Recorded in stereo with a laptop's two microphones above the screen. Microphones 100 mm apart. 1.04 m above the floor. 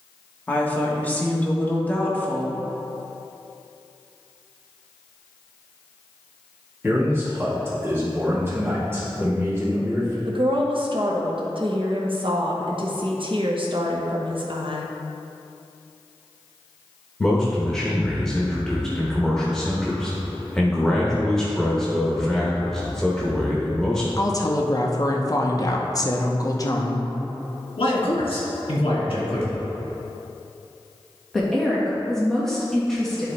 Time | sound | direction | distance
0.5 | a woman speaking | 15° left (ahead or behind) | 1.6 m
6.8 | a man speaking | 25° right (ahead or behind) | 2 m
10.3 | a woman speaking | 60° right (ahead or behind) | 0.9 m
17.2 | a man speaking | 5° left (ahead or behind) | 0.8 m
24.2 | a woman speaking | 35° left (ahead or behind) | 0.8 m
27.8 | a man speaking | 65° left (ahead or behind) | 2.5 m
31.3 | a woman speaking | 5° left (ahead or behind) | 1.5 m